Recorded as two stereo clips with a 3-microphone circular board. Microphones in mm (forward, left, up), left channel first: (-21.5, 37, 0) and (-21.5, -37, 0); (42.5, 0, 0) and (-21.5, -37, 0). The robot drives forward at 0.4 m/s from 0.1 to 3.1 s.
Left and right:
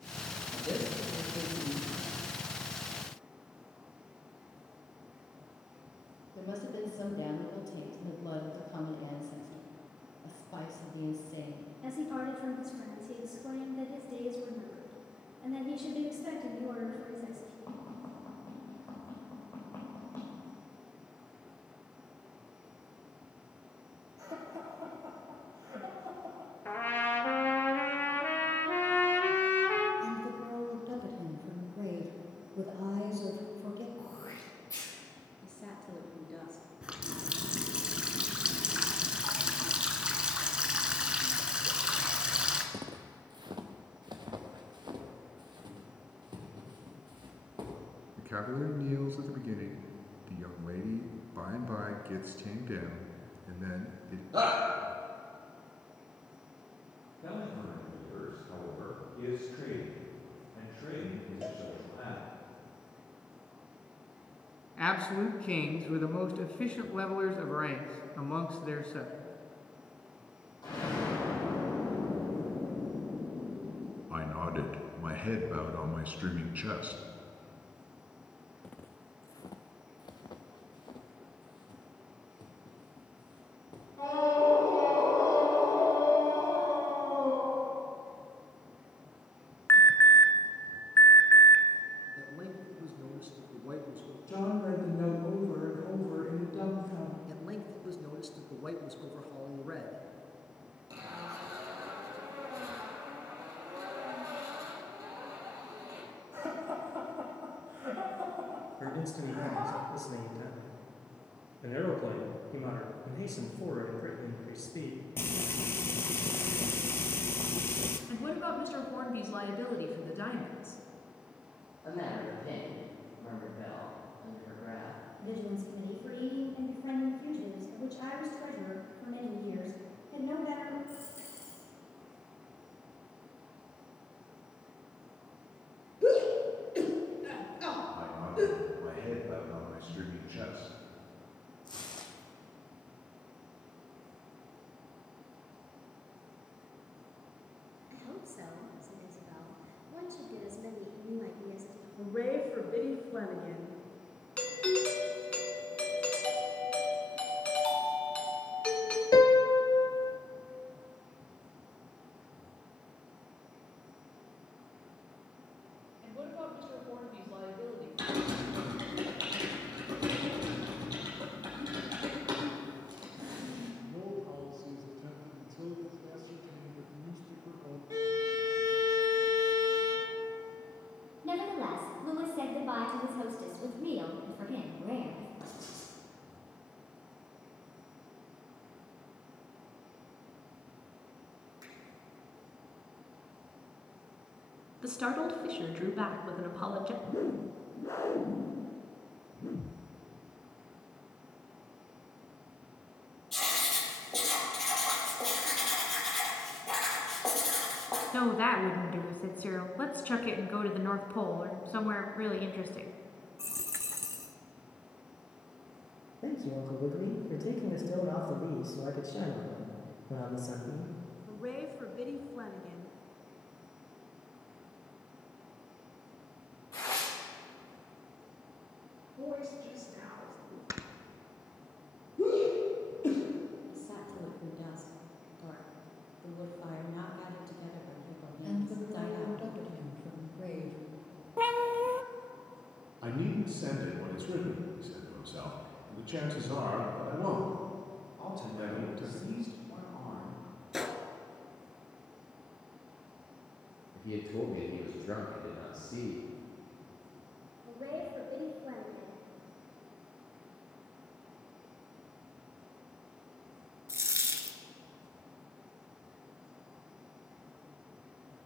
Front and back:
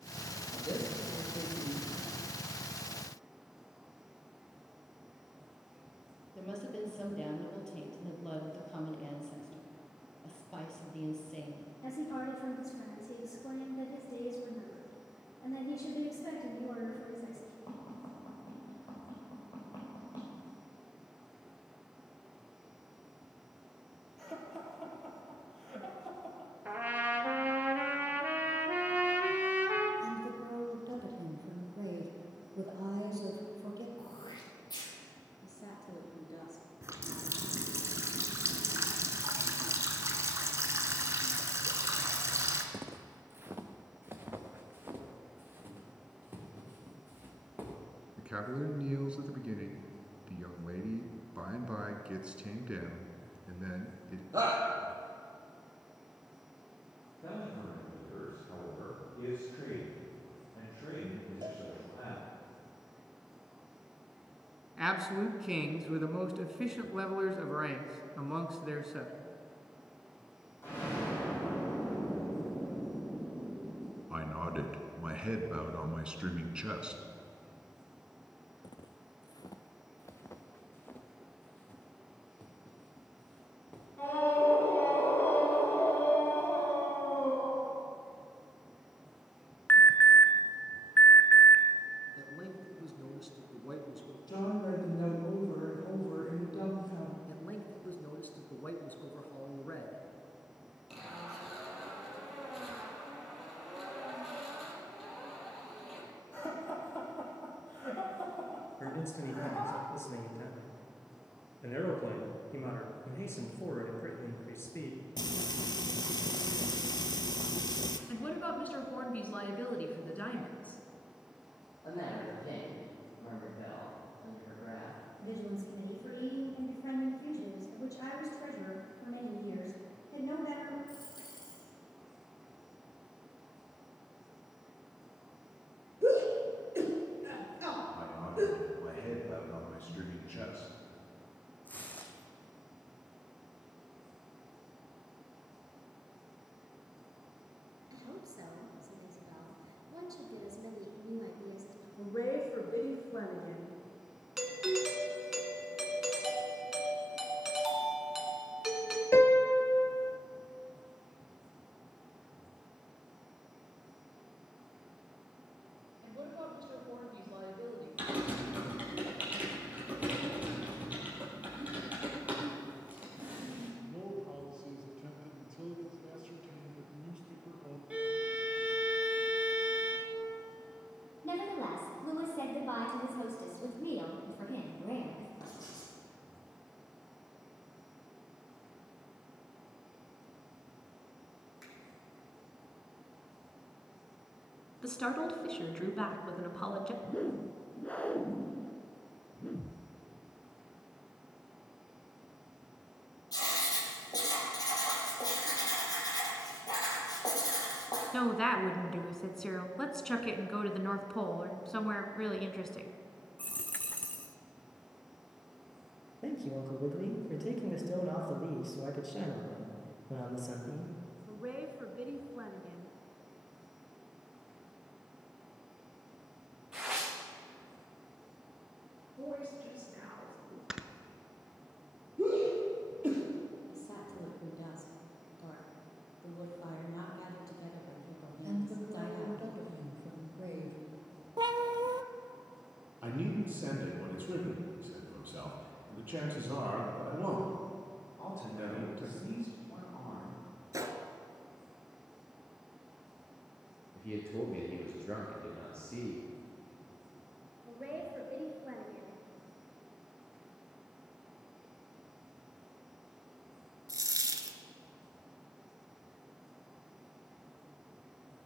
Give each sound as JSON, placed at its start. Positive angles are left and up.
{"t": 0.5, "sound": "a man speaking", "azimuth_deg": 15, "distance_m": 5.0}
{"t": 6.3, "sound": "a woman speaking", "azimuth_deg": 110, "distance_m": 3.0}
{"t": 11.8, "sound": "a woman speaking", "azimuth_deg": -10, "distance_m": 3.5}
{"t": 17.7, "sound": "tapping", "azimuth_deg": 50, "distance_m": 6.0}
{"t": 24.2, "sound": "laughter", "azimuth_deg": -55, "distance_m": 4.0}
{"t": 26.6, "sound": "a trumpet", "azimuth_deg": 150, "distance_m": 1.1}
{"t": 30.0, "sound": "a woman speaking", "azimuth_deg": -125, "distance_m": 3.0}
{"t": 34.0, "sound": "throat clearing", "azimuth_deg": 50, "distance_m": 2.5}
{"t": 35.4, "sound": "a woman speaking", "azimuth_deg": 15, "distance_m": 3.0}
{"t": 36.8, "sound": "a running tap", "azimuth_deg": -160, "distance_m": 1.0}
{"t": 42.7, "sound": "footsteps", "azimuth_deg": -95, "distance_m": 0.6}
{"t": 48.2, "sound": "a man speaking", "azimuth_deg": -90, "distance_m": 1.2}
{"t": 54.3, "sound": "a shout", "azimuth_deg": -105, "distance_m": 4.0}
{"t": 57.2, "sound": "a man speaking", "azimuth_deg": 80, "distance_m": 4.5}
{"t": 61.4, "sound": "a cowbell", "azimuth_deg": -170, "distance_m": 1.5}
{"t": 64.8, "sound": "a man speaking", "azimuth_deg": 135, "distance_m": 1.0}
{"t": 70.6, "sound": "an explosion", "azimuth_deg": 90, "distance_m": 5.5}
{"t": 74.1, "sound": "a man speaking", "azimuth_deg": -95, "distance_m": 1.1}
{"t": 78.6, "sound": "footsteps", "azimuth_deg": 15, "distance_m": 0.6}
{"t": 84.0, "sound": "a scream", "azimuth_deg": 80, "distance_m": 1.9}
{"t": 89.7, "sound": "an alarm", "azimuth_deg": 75, "distance_m": 0.9}
{"t": 92.2, "sound": "a man speaking", "azimuth_deg": -70, "distance_m": 1.4}
{"t": 94.3, "sound": "a woman speaking", "azimuth_deg": 45, "distance_m": 4.0}
{"t": 97.3, "sound": "a man speaking", "azimuth_deg": 5, "distance_m": 1.2}
{"t": 100.9, "sound": "a zipper", "azimuth_deg": -60, "distance_m": 4.0}
{"t": 106.3, "sound": "laughter", "azimuth_deg": -35, "distance_m": 4.0}
{"t": 108.8, "sound": "a man speaking", "azimuth_deg": 75, "distance_m": 2.5}
{"t": 115.2, "sound": "frying", "azimuth_deg": 35, "distance_m": 0.7}
{"t": 118.1, "sound": "a woman speaking", "azimuth_deg": 80, "distance_m": 1.6}
{"t": 121.8, "sound": "a woman speaking", "azimuth_deg": 55, "distance_m": 5.5}
{"t": 125.2, "sound": "a woman speaking", "azimuth_deg": 65, "distance_m": 4.0}
{"t": 130.9, "sound": "a dropped coin", "azimuth_deg": 35, "distance_m": 2.5}
{"t": 136.0, "sound": "a shout", "azimuth_deg": 160, "distance_m": 3.0}
{"t": 137.9, "sound": "a man speaking", "azimuth_deg": -35, "distance_m": 4.5}
{"t": 141.7, "sound": "tearing paper", "azimuth_deg": 100, "distance_m": 1.5}
{"t": 147.9, "sound": "a woman speaking", "azimuth_deg": -135, "distance_m": 2.0}
{"t": 152.0, "sound": "a woman speaking", "azimuth_deg": 25, "distance_m": 2.0}
{"t": 154.4, "sound": "a doorbell", "azimuth_deg": 135, "distance_m": 1.5}
{"t": 159.1, "sound": "a piano", "azimuth_deg": 80, "distance_m": 0.5}
{"t": 166.0, "sound": "a woman speaking", "azimuth_deg": -160, "distance_m": 3.0}
{"t": 168.0, "sound": "typing on a keyboard", "azimuth_deg": -80, "distance_m": 3.0}
{"t": 173.8, "sound": "a man speaking", "azimuth_deg": -70, "distance_m": 3.0}
{"t": 177.9, "sound": "a violin", "azimuth_deg": -80, "distance_m": 1.1}
{"t": 181.2, "sound": "a woman speaking", "azimuth_deg": -25, "distance_m": 4.0}
{"t": 185.4, "sound": "writing", "azimuth_deg": 65, "distance_m": 5.5}
{"t": 191.6, "sound": "a finger snap", "azimuth_deg": -60, "distance_m": 5.0}
{"t": 194.8, "sound": "a woman speaking", "azimuth_deg": -35, "distance_m": 1.3}
{"t": 197.0, "sound": "a whoosh", "azimuth_deg": 90, "distance_m": 0.6}
{"t": 203.3, "sound": "writing", "azimuth_deg": 5, "distance_m": 3.5}
{"t": 208.1, "sound": "a woman speaking", "azimuth_deg": 105, "distance_m": 1.1}
{"t": 213.4, "sound": "a dropped coin", "azimuth_deg": -40, "distance_m": 0.6}
{"t": 216.2, "sound": "a man speaking", "azimuth_deg": 120, "distance_m": 2.5}
{"t": 221.3, "sound": "a woman speaking", "azimuth_deg": 165, "distance_m": 1.1}
{"t": 226.7, "sound": "tearing paper", "azimuth_deg": 130, "distance_m": 1.9}
{"t": 229.2, "sound": "a woman speaking", "azimuth_deg": -90, "distance_m": 2.5}
{"t": 230.7, "sound": "snoring", "azimuth_deg": -70, "distance_m": 0.7}
{"t": 232.2, "sound": "a shout", "azimuth_deg": 135, "distance_m": 3.0}
{"t": 233.7, "sound": "a woman speaking", "azimuth_deg": 60, "distance_m": 3.0}
{"t": 238.4, "sound": "a woman speaking", "azimuth_deg": 165, "distance_m": 3.0}
{"t": 241.4, "sound": "a cat meowing", "azimuth_deg": -155, "distance_m": 0.6}
{"t": 243.0, "sound": "a man speaking", "azimuth_deg": -85, "distance_m": 4.0}
{"t": 248.2, "sound": "a man speaking", "azimuth_deg": 80, "distance_m": 5.5}
{"t": 250.7, "sound": "a gunshot", "azimuth_deg": -175, "distance_m": 1.0}
{"t": 253.9, "sound": "a man speaking", "azimuth_deg": 100, "distance_m": 2.5}
{"t": 257.7, "sound": "a woman speaking", "azimuth_deg": -80, "distance_m": 3.0}
{"t": 263.9, "sound": "a dropped coin", "azimuth_deg": -135, "distance_m": 0.9}